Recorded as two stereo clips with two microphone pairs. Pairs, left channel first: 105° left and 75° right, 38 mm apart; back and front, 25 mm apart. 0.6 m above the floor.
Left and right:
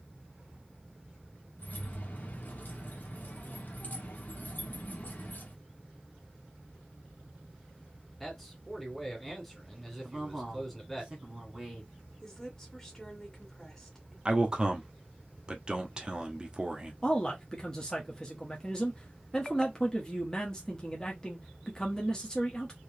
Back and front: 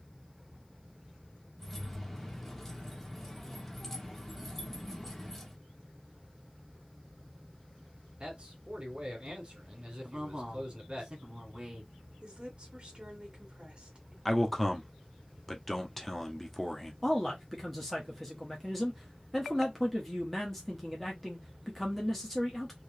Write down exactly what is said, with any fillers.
That sporty way of answering, as if he was closing the bet. His lips were sternly compressed. I will come, but don't tell him beforehand. All life becomes a psychophysical mechanism, and from that point of view, man's thinking and acting become the necessary output.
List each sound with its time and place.
1.6 s keys jangling: 100° left, 0.9 m
8.2 s a man speaking: 25° left, 1.6 m
10.0 s a man speaking: 25° right, 1.2 m
12.2 s a woman speaking: 30° left, 1.6 m
14.2 s a man speaking: 95° right, 0.8 m
17.0 s a man speaking: 100° left, 0.9 m